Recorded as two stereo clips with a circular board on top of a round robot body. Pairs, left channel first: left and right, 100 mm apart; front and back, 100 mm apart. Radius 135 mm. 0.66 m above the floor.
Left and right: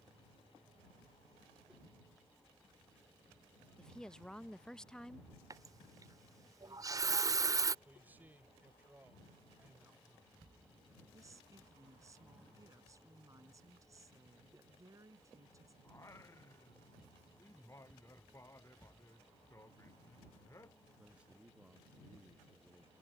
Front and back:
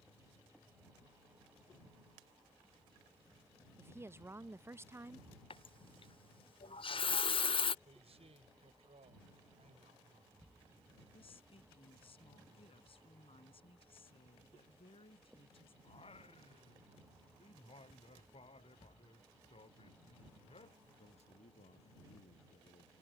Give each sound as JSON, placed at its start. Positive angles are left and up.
{"t": 3.8, "sound": "a woman speaking", "azimuth_deg": 165}
{"t": 5.5, "sound": "a running tap", "azimuth_deg": -35}
{"t": 7.8, "sound": "a man speaking", "azimuth_deg": -165}
{"t": 11.1, "sound": "a woman speaking", "azimuth_deg": -30}
{"t": 15.8, "sound": "singing", "azimuth_deg": 25}
{"t": 21.0, "sound": "a man speaking", "azimuth_deg": -10}